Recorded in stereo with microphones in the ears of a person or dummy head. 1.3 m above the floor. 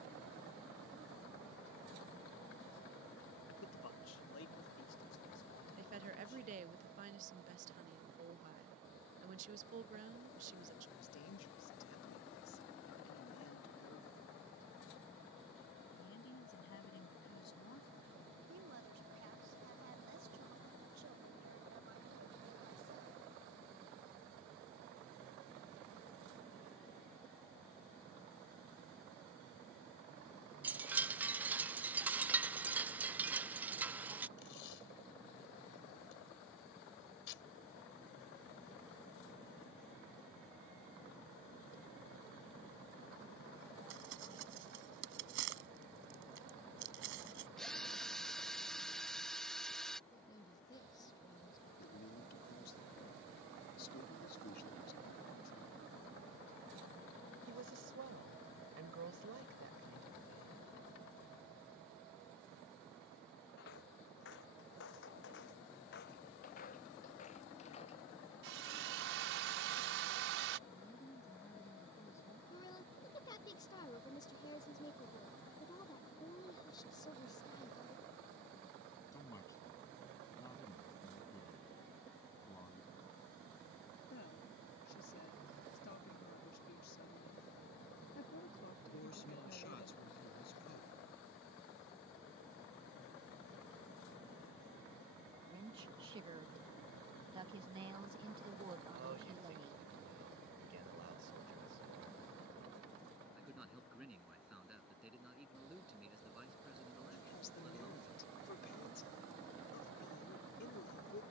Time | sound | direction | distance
3.5 | a man speaking | 75° left (ahead or behind) | ?
5.8 | a woman speaking | 40° right (ahead or behind) | ?
11.0 | a woman speaking | 85° left | ?
15.9 | a woman speaking | 70° left (ahead or behind) | ?
18.5 | a woman speaking | 75° right (ahead or behind) | ?
30.6 | a chime | 5° right (ahead or behind) | ?
34.4 | tape being pulled | 70° left (ahead or behind) | ?
43.9 | crumpling | 70° right (ahead or behind) | ?
47.6 | a drill | centre (ahead or behind) | ?
50.1 | a woman speaking | 20° left (ahead or behind) | ?
51.8 | a man speaking | 55° left (ahead or behind) | ?
57.5 | a woman speaking | 75° right (ahead or behind) | ?
63.6 | footsteps | 60° left (ahead or behind) | ?
68.4 | a drill | 70° right (ahead or behind) | ?
70.7 | a woman speaking | 20° left (ahead or behind) | ?
72.5 | a woman speaking | 25° left (ahead or behind) | ?
79.1 | a man speaking | 20° left (ahead or behind) | ?
84.1 | a woman speaking | 60° left (ahead or behind) | ?
88.9 | a man speaking | 55° left (ahead or behind) | ?
95.5 | a woman speaking | 25° right (ahead or behind) | ?
98.9 | a man speaking | 65° right (ahead or behind) | ?
103.4 | a man speaking | 5° right (ahead or behind) | ?
107.1 | a woman speaking | 60° left (ahead or behind) | ?